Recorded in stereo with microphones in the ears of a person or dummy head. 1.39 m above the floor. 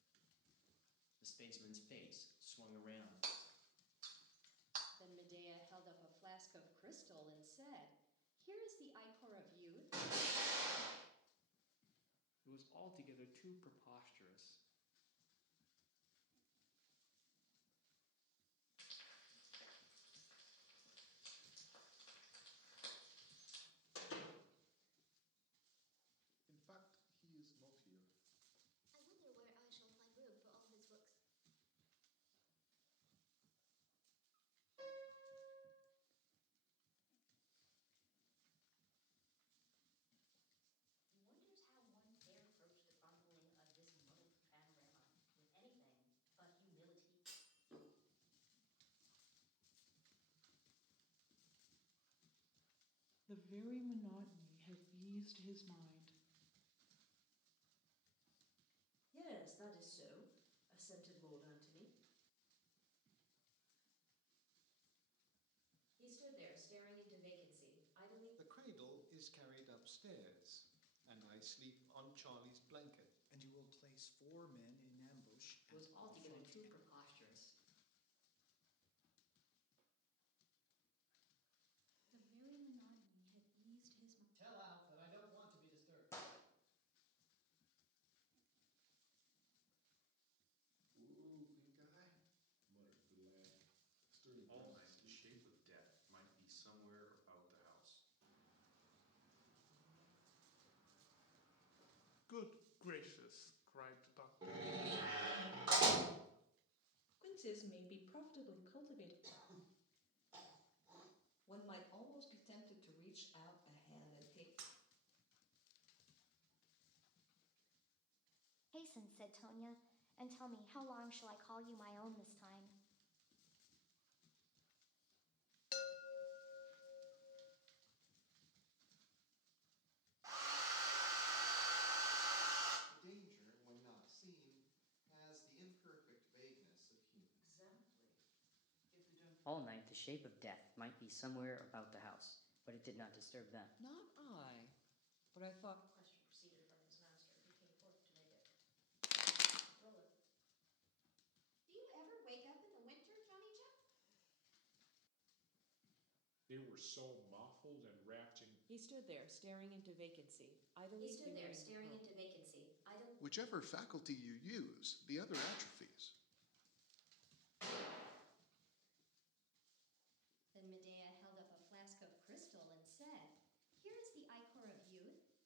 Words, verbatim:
The spaceman's face swung around. Then Medea held up a flask of crystal and said, "Here is the ichor of youth." It was altogether too preposterous. In fact, he is not here. I wonder where I shall find room for all his books. Wonders how one dare approach the chronicling of this muddled panorama with anything but humility. The very monotony had eased his mind. Yes, that is so, assented Lord Antony. He stood there, staring into vacancy, idly. The cradle is carried upstairs, and I sleep on Charlie's blanket. And you will place four men in ambush. It was altogether too preposterous. The very monotony had eased his mind. Tell Alf that I don't want to be disturbed. Ooh, pink eye, muttered the lad, stirring almost the shape of death might be somewhere about the house. Good gracious, cried the doctor. Quinces may be profitably cultivated. One might almost be tempted to reach out a hand and take. Hasten, said Tonya, and tell me, how long shall I call you my own this time? Danger, when not seen, has the imperfect vagueness of humor. Exactly. If they don't... All night the shape of death might be somewhere about the house, but it did not disturb them. Not I, but I thought... The question proceeded from his master, who came forth to make it. Roll it. Do you ever wake up in the winter, Johnny Chuck? They were so muffled and wrapped in... He stood there, staring into vacancy, idly... He stood there, staring into vacancy, idly... Whichever faculty you use, the other atrophies. Then Medea held up a flask of crystal and said, "Here is the ichor of youth.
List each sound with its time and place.
1.2 s a man speaking: 60° left (ahead or behind), 1.2 m
3.2 s hammering: 50° right (ahead or behind), 1.2 m
5.0 s a woman speaking: 15° right (ahead or behind), 1.5 m
9.9 s an explosion: 20° right (ahead or behind), 2.5 m
12.4 s a man speaking: 50° left (ahead or behind), 0.9 m
18.8 s frying: 30° left (ahead or behind), 3.5 m
23.9 s a door slam: 85° left, 2.5 m
26.5 s a man speaking: centre (ahead or behind), 1.7 m
28.9 s a woman speaking: 65° right (ahead or behind), 1.6 m
34.8 s a piano: 30° right (ahead or behind), 4.5 m
41.1 s a woman speaking: 15° left (ahead or behind), 6 m
47.2 s a clunk: centre (ahead or behind), 3.5 m
53.3 s a woman speaking: 5° left (ahead or behind), 1.2 m
59.1 s a woman speaking: 5° left (ahead or behind), 2.5 m
66.0 s a woman speaking: 45° right (ahead or behind), 5 m
68.4 s a man speaking: 80° right, 1.1 m
73.3 s a man speaking: 55° left (ahead or behind), 1.0 m
75.7 s a man speaking: 80° left, 2 m
82.1 s a woman speaking: 75° right (ahead or behind), 1.5 m
84.3 s a man speaking: 55° right (ahead or behind), 5.5 m
86.1 s a gunshot: 10° left (ahead or behind), 1.2 m
90.9 s a man speaking: 70° right (ahead or behind), 2.5 m
94.5 s a man speaking: 75° right (ahead or behind), 2 m
98.2 s footsteps: 50° right (ahead or behind), 2.5 m; by 102.2 s 15° right (ahead or behind), 4.5 m
102.3 s a man speaking: 60° left (ahead or behind), 0.9 m
104.4 s a door slam: 25° right (ahead or behind), 3.5 m
107.2 s a woman speaking: 40° left (ahead or behind), 1.7 m
109.2 s throat clearing: 5° right (ahead or behind), 1.8 m
111.5 s a woman speaking: 30° left (ahead or behind), 2.5 m
114.6 s breaking glass: 75° right (ahead or behind), 2.5 m
118.7 s a woman speaking: 5° left (ahead or behind), 0.8 m
125.7 s a chime: 50° left (ahead or behind), 0.8 m
130.2 s a hair dryer: 20° right (ahead or behind), 1.6 m
132.9 s a man speaking: 30° left (ahead or behind), 4 m
137.3 s a woman speaking: 15° left (ahead or behind), 6 m
139.4 s a man speaking: 15° left (ahead or behind), 0.7 m
143.8 s a woman speaking: 30° left (ahead or behind), 0.7 m
145.8 s a woman speaking: 5° right (ahead or behind), 5.5 m
149.0 s a pop: 65° left (ahead or behind), 0.6 m
151.7 s a woman speaking: 40° right (ahead or behind), 2 m
156.5 s a man speaking: 55° right (ahead or behind), 1.0 m
158.7 s a woman speaking: 35° right (ahead or behind), 0.7 m
161.0 s a woman speaking: 75° right (ahead or behind), 2.5 m
163.2 s a man speaking: 65° left (ahead or behind), 0.5 m
165.3 s a gunshot: 10° left (ahead or behind), 4.5 m
170.5 s a woman speaking: 70° right (ahead or behind), 1.8 m